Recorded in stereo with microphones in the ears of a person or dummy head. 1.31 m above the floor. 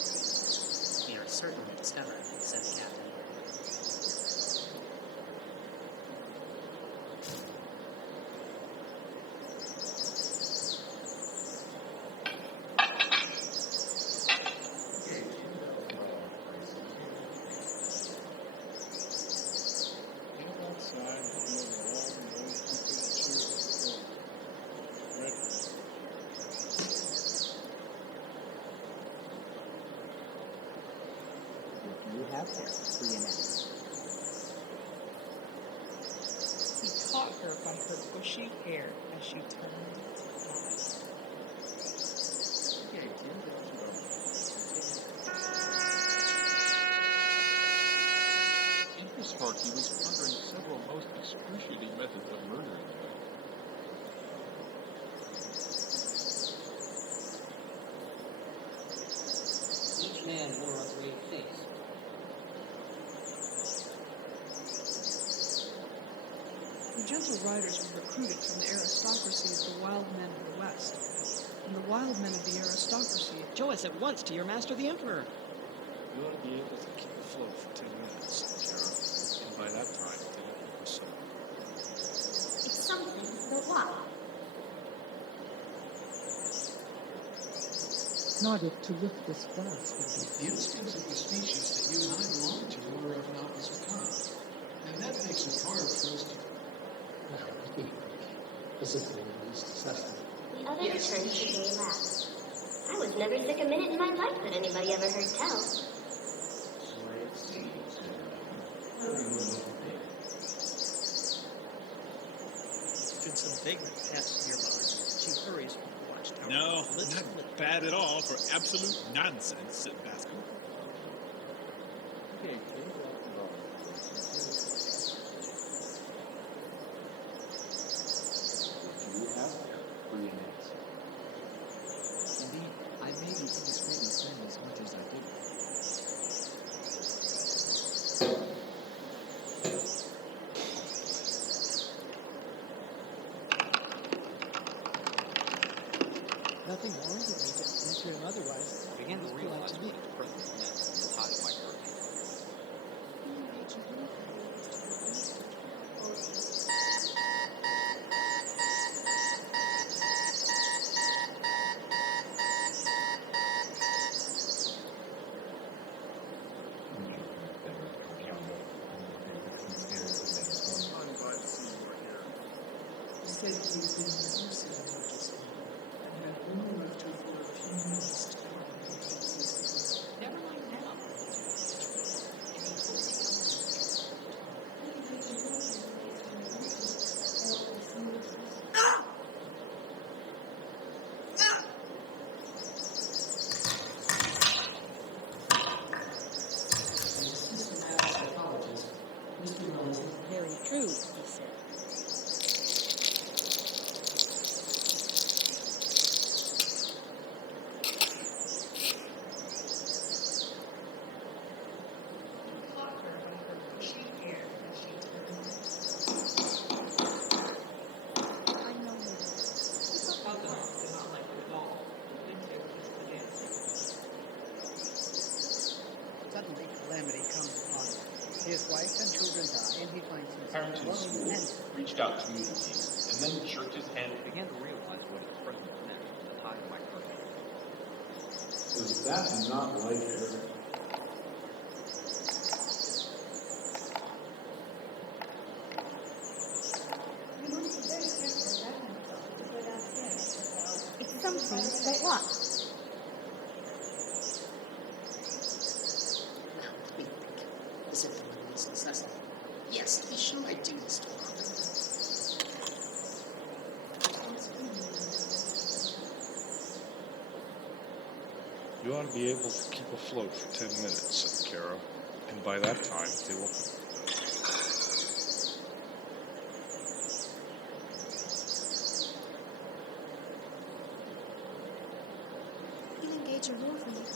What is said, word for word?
We are certain to discover, said the captain. Have there for you now. He caught her by her bushy hair as she turned to fly. Okay, in his heart, he was pondering several most excruciating methods of murdering her. Each man wore a great face. The gentle riders were recruited from the aristocracy of the wild men of the West, and the wild men of the aristocracy... Show us at once to your master, the Emperor. You ought to be able to keep afloat for ten minutes, Sarah, and by that time, they'll have to pursue. It's something, but what? Not if to lift this glass would be... The instincts of the species that you and I belong to were of an opposite kind, and that makes it hard for us to... Physically, at least, assessment. The other yes. Turned to day last. I was never sick a minute in my life that anybody ever heard tell. Did some vagrant pass nearby? She hurries from the watchtower. No, not bad at all for absolute nonsense, said Bascom. Okay, Indeed, I may be indiscreetly saying as much as I did. Nothing more than me to answer him otherwise. I began to realize what the presence meant in the tide of my curtain. Said he had been reduced as much as him, and had only left her for a few minutes to come and his blood. Never mind now. Ah! An systematic psychologist, Mister Rose is very true, he said. Suddenly, calamity comes upon him. His wife and children die, and he finds himself alone and reached out to meet him, and then jerked his hand and began to realize what his presence meant in the tide of my curtain. Is that not like her? You must be very careful about himself to go downstairs. It's something, but what? Yes, to be sure I do, Mister Robin. You ought to be able to keep afloat for ten minutes, said Kara, and by that time they will... He'll engage a war for you.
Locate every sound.
1.1 s a man speaking: 90° left, 2.5 m
7.2 s tearing paper: 65° left (ahead or behind), 5 m
12.2 s dishes clattering: 5° left (ahead or behind), 2 m
14.9 s a man speaking: 60° left (ahead or behind), 6 m
20.4 s a man speaking: 40° left (ahead or behind), 1.7 m
26.8 s a snare drum: 85° left, 3 m
31.8 s a man speaking: 15° left (ahead or behind), 1.3 m
36.8 s a woman speaking: 35° left (ahead or behind), 0.9 m
42.8 s a man speaking: 65° left (ahead or behind), 1.9 m
45.3 s a trumpet: 50° right (ahead or behind), 0.8 m
49.0 s a man speaking: 25° right (ahead or behind), 1.4 m
60.0 s a man speaking: 25° right (ahead or behind), 4 m
67.0 s a woman speaking: 65° right (ahead or behind), 1.8 m
73.6 s a man speaking: 35° right (ahead or behind), 0.6 m
76.1 s a man speaking: 65° right (ahead or behind), 1.5 m
82.7 s a woman speaking: 60° left (ahead or behind), 3.5 m
88.4 s a woman speaking: 25° right (ahead or behind), 0.6 m
90.4 s a man speaking: 5° left (ahead or behind), 8.5 m
97.3 s a man speaking: 30° right (ahead or behind), 5 m
100.5 s a woman speaking: 5° right (ahead or behind), 5.5 m
106.8 s a man speaking: 75° left (ahead or behind), 8.5 m
113.2 s a man speaking: 50° left (ahead or behind), 0.8 m
116.4 s a man speaking: 35° left (ahead or behind), 0.5 m
122.3 s a man speaking: 35° left (ahead or behind), 1.7 m
128.8 s a man speaking: 80° right, 2 m
132.4 s a man speaking: 85° left, 1.2 m
138.2 s tapping: 5° left (ahead or behind), 1.0 m
140.6 s typing on a keyboard: 55° right (ahead or behind), 1.4 m
146.6 s a man speaking: 25° left (ahead or behind), 0.8 m
148.9 s a man speaking: 40° right (ahead or behind), 0.9 m
153.2 s a woman speaking: 80° right, 2.5 m
156.7 s an alarm clock: 70° right (ahead or behind), 2.0 m
166.9 s a man speaking: 10° left (ahead or behind), 6.5 m
170.9 s a man speaking: 85° left, 1.8 m
173.2 s a woman speaking: 75° left (ahead or behind), 3.5 m
180.1 s a woman speaking: 35° right (ahead or behind), 3.5 m
184.8 s a woman speaking: 60° left (ahead or behind), 9 m
188.7 s a shout: 65° left (ahead or behind), 0.9 m
193.5 s chopping: 65° left (ahead or behind), 6.5 m
197.2 s a man speaking: 70° left (ahead or behind), 9 m
200.2 s a woman speaking: 30° right (ahead or behind), 0.5 m
202.4 s crumpling: 30° left (ahead or behind), 2.5 m
206.6 s a camera shutter: 30° left (ahead or behind), 2 m
212.4 s a woman speaking: 50° left (ahead or behind), 7 m
216.1 s a thud: 35° left (ahead or behind), 4.5 m
218.6 s a woman speaking: 70° right (ahead or behind), 0.7 m
220.2 s a woman speaking: 40° right (ahead or behind), 5 m
226.3 s a man speaking: 40° right (ahead or behind), 1.0 m
230.5 s a man speaking: 5° left (ahead or behind), 6.5 m
234.2 s a man speaking: 10° right (ahead or behind), 1.1 m
238.8 s a man speaking: centre (ahead or behind), 5 m
240.7 s an alarm clock: 10° left (ahead or behind), 4 m
247.4 s a woman speaking: 10° left (ahead or behind), 6 m
251.0 s a woman speaking: 10° left (ahead or behind), 1.0 m
256.5 s a man speaking: 80° left, 3 m
262.4 s a camera shutter: 85° right, 4.5 m
264.2 s a woman speaking: 85° left, 9 m
268.8 s a man speaking: centre (ahead or behind), 1.0 m
272.6 s a drawer: 30° left (ahead or behind), 3 m
274.0 s dishes clattering: 70° left (ahead or behind), 7 m
283.0 s a woman speaking: 70° left (ahead or behind), 1.2 m